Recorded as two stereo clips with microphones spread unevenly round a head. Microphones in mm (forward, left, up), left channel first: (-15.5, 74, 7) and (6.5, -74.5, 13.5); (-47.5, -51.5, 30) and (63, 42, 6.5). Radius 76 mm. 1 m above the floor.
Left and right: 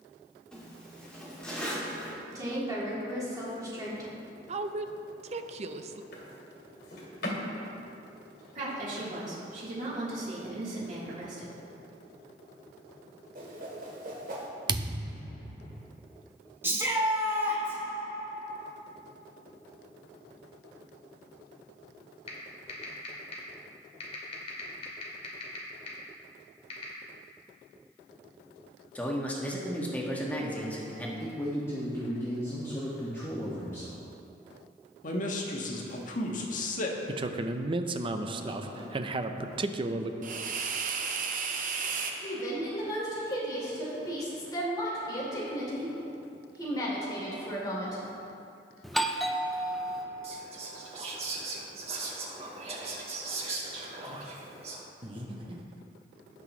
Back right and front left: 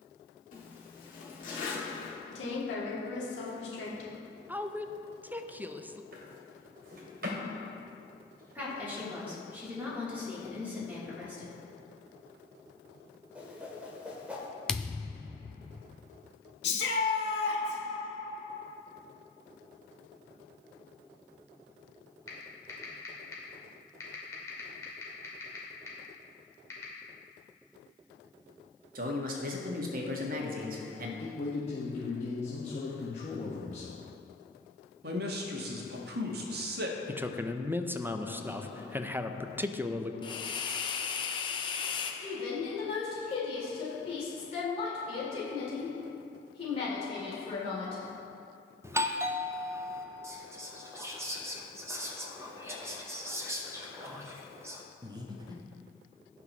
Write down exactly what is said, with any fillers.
Take a rigorous self-restraint. How ridiculous. Cracked as she was, she did not want to see an innocent man arrested. So you must visit the newspapers and magazines and keep waiting till you regain some sort of control over yourself. My mistress's papoose was sick. He took an immense amount of snuff and had a particularly... Even in the most hideous of beasts there might be a dignity. He meditated for a moment.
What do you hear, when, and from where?
0.5 s a zipper: straight behind, 2.5 m
2.3 s a woman speaking: 150° right, 2.5 m
4.5 s a woman speaking: 35° right, 0.6 m
6.1 s a drawer: 75° left, 2 m
8.6 s a woman speaking: 35° right, 3 m
13.3 s a whoosh: 45° right, 1.7 m
14.7 s a thud: 80° right, 0.6 m
16.6 s a shout: 160° right, 2.5 m
22.3 s typing on a keyboard: 150° left, 2 m
28.9 s a man speaking: 15° left, 1.5 m
31.2 s a man speaking: 170° left, 1.3 m
35.0 s a man speaking: 55° left, 1.3 m
37.1 s a man speaking: 30° right, 0.6 m
40.2 s a hiss: 80° right, 0.8 m
42.2 s a woman speaking: 165° left, 3 m
48.8 s a doorbell: 15° left, 0.7 m
50.2 s whispering: 30° right, 2 m
55.0 s breathing: 20° right, 1.0 m